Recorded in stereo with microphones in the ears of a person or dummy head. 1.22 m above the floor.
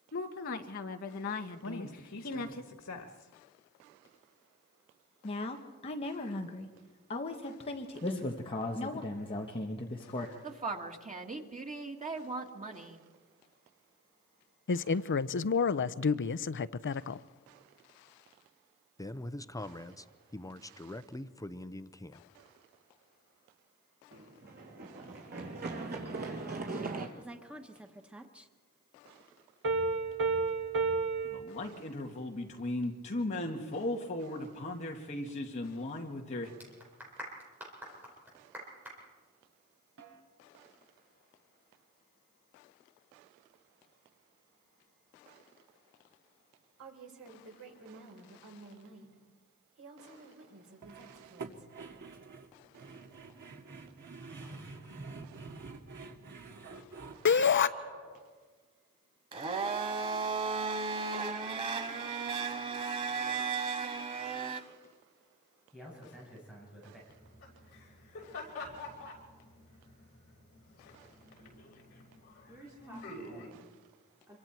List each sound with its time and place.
0.1 s a woman speaking: 50° left (ahead or behind), 1.4 m
1.6 s a woman speaking: 85° left, 1.6 m
5.2 s a woman speaking: 30° left (ahead or behind), 1.5 m
8.0 s a man speaking: 25° left (ahead or behind), 1.2 m
10.4 s a woman speaking: 35° right (ahead or behind), 2 m
14.7 s a man speaking: 55° left (ahead or behind), 0.6 m
19.0 s a man speaking: 15° left (ahead or behind), 0.6 m
24.1 s running footsteps: 55° right (ahead or behind), 4.5 m; by 27.1 s 45° right (ahead or behind), 2 m
27.2 s a woman speaking: 5° right (ahead or behind), 1.1 m
29.6 s a piano: 80° right, 4.5 m
31.2 s a man speaking: 40° left (ahead or behind), 2 m
36.6 s a clap: 10° right (ahead or behind), 4 m
40.0 s a snare drum: 80° right, 5 m
46.8 s a woman speaking: 80° right, 5 m
50.8 s cutlery clinking: 60° right (ahead or behind), 1.8 m
57.2 s a shout: 55° left (ahead or behind), 0.9 m
59.3 s a blender: 30° right (ahead or behind), 1.2 m
65.7 s a man speaking: 5° right (ahead or behind), 7 m
67.1 s laughter: 50° left (ahead or behind), 6.5 m
72.5 s a woman speaking: 15° right (ahead or behind), 2.5 m